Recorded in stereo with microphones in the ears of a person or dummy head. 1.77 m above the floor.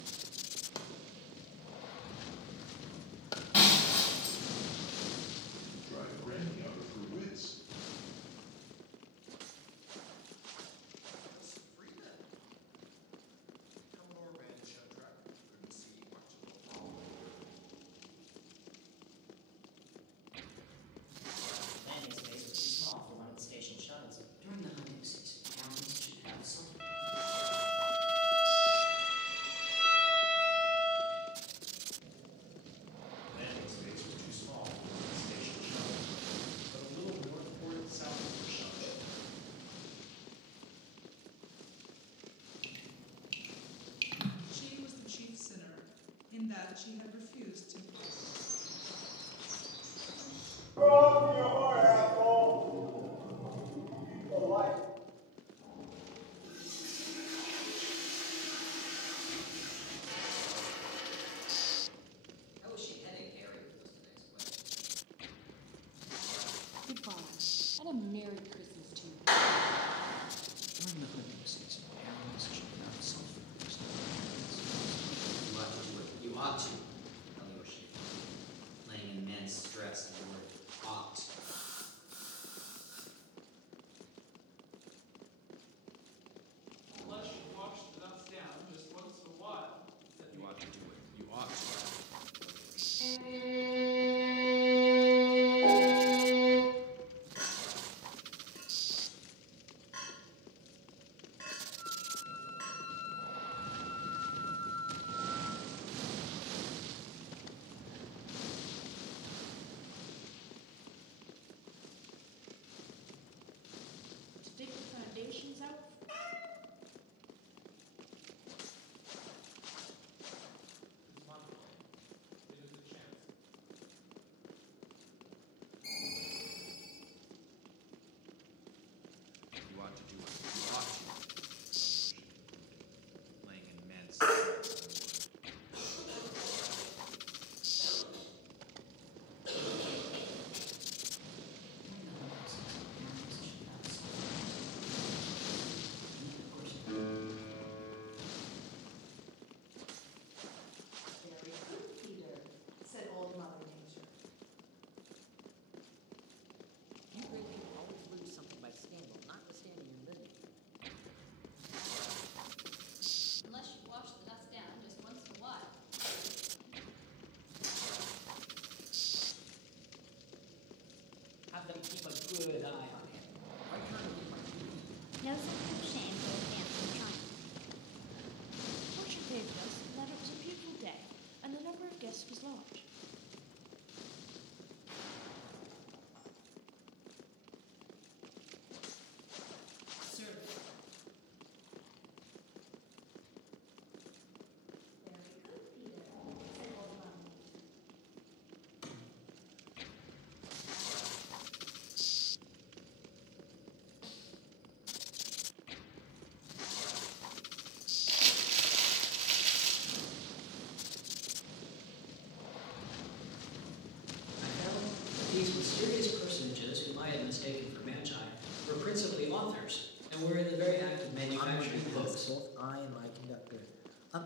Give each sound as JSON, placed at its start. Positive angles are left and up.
{"t": 0.8, "sound": "chopping", "side_deg": 20, "distance_m": 0.7}
{"t": 3.5, "sound": "breaking glass", "side_deg": 10, "distance_m": 2.0}
{"t": 5.5, "sound": "a man speaking", "side_deg": 65, "distance_m": 1.8}
{"t": 11.3, "sound": "a man speaking", "side_deg": 65, "distance_m": 1.7}
{"t": 21.8, "sound": "a man speaking", "side_deg": 90, "distance_m": 2.5}
{"t": 24.4, "sound": "a man speaking", "side_deg": 60, "distance_m": 4.0}
{"t": 26.8, "sound": "a violin", "side_deg": 0, "distance_m": 0.5}
{"t": 33.3, "sound": "a man speaking", "side_deg": 60, "distance_m": 4.0}
{"t": 38.8, "sound": "a cowbell", "side_deg": 55, "distance_m": 4.0}
{"t": 42.6, "sound": "dripping", "side_deg": -25, "distance_m": 0.7}
{"t": 44.5, "sound": "a woman speaking", "side_deg": 65, "distance_m": 2.0}
{"t": 47.9, "sound": "a bird", "side_deg": 25, "distance_m": 1.2}
{"t": 50.8, "sound": "a shout", "side_deg": -10, "distance_m": 1.0}
{"t": 56.4, "sound": "a toilet flushing", "side_deg": 40, "distance_m": 4.5}
{"t": 60.1, "sound": "a drawer", "side_deg": -5, "distance_m": 2.5}
{"t": 62.6, "sound": "a man speaking", "side_deg": 70, "distance_m": 4.0}
{"t": 66.9, "sound": "a woman speaking", "side_deg": -25, "distance_m": 0.8}
{"t": 69.3, "sound": "a clap", "side_deg": 55, "distance_m": 2.5}
{"t": 70.8, "sound": "a man speaking", "side_deg": 55, "distance_m": 0.7}
{"t": 75.4, "sound": "a man speaking", "side_deg": 15, "distance_m": 4.5}
{"t": 81.4, "sound": "a splash", "side_deg": -5, "distance_m": 1.3}
{"t": 87.0, "sound": "a woman speaking", "side_deg": 0, "distance_m": 3.5}
{"t": 90.3, "sound": "a man speaking", "side_deg": -50, "distance_m": 0.6}
{"t": 93.0, "sound": "a violin", "side_deg": 5, "distance_m": 3.0}
{"t": 95.6, "sound": "a piano", "side_deg": 5, "distance_m": 3.0}
{"t": 97.3, "sound": "a clink", "side_deg": 20, "distance_m": 2.0}
{"t": 101.8, "sound": "a flute", "side_deg": -55, "distance_m": 2.5}
{"t": 114.4, "sound": "a woman speaking", "side_deg": -50, "distance_m": 0.9}
{"t": 116.1, "sound": "a cat meowing", "side_deg": 35, "distance_m": 1.9}
{"t": 121.1, "sound": "a man speaking", "side_deg": -20, "distance_m": 1.4}
{"t": 125.8, "sound": "a ringtone", "side_deg": 45, "distance_m": 2.0}
{"t": 129.7, "sound": "a man speaking", "side_deg": -50, "distance_m": 0.6}
{"t": 134.2, "sound": "a baby crying", "side_deg": 15, "distance_m": 2.5}
{"t": 135.7, "sound": "a cough", "side_deg": 75, "distance_m": 4.5}
{"t": 141.8, "sound": "a man speaking", "side_deg": -45, "distance_m": 2.0}
{"t": 146.9, "sound": "a piano", "side_deg": 60, "distance_m": 3.5}
{"t": 151.2, "sound": "a woman speaking", "side_deg": 25, "distance_m": 2.5}
{"t": 157.1, "sound": "a man speaking", "side_deg": -85, "distance_m": 0.6}
{"t": 163.4, "sound": "a woman speaking", "side_deg": 65, "distance_m": 2.0}
{"t": 166.0, "sound": "a gunshot", "side_deg": 10, "distance_m": 1.9}
{"t": 167.6, "sound": "a finger snap", "side_deg": 50, "distance_m": 4.0}
{"t": 171.5, "sound": "a man speaking", "side_deg": 40, "distance_m": 1.1}
{"t": 173.6, "sound": "a man speaking", "side_deg": -60, "distance_m": 0.9}
{"t": 175.2, "sound": "a woman speaking", "side_deg": 40, "distance_m": 0.6}
{"t": 179.0, "sound": "a woman speaking", "side_deg": -50, "distance_m": 0.6}
{"t": 184.9, "sound": "a gunshot", "side_deg": 10, "distance_m": 1.2}
{"t": 190.0, "sound": "a woman speaking", "side_deg": 65, "distance_m": 2.5}
{"t": 195.0, "sound": "a woman speaking", "side_deg": -10, "distance_m": 3.0}
{"t": 198.8, "sound": "a thud", "side_deg": 25, "distance_m": 2.5}
{"t": 204.0, "sound": "a snare drum", "side_deg": 25, "distance_m": 1.0}
{"t": 208.1, "sound": "crumpling", "side_deg": -35, "distance_m": 0.8}
{"t": 214.4, "sound": "a man speaking", "side_deg": 60, "distance_m": 2.0}
{"t": 221.3, "sound": "a man speaking", "side_deg": 70, "distance_m": 0.6}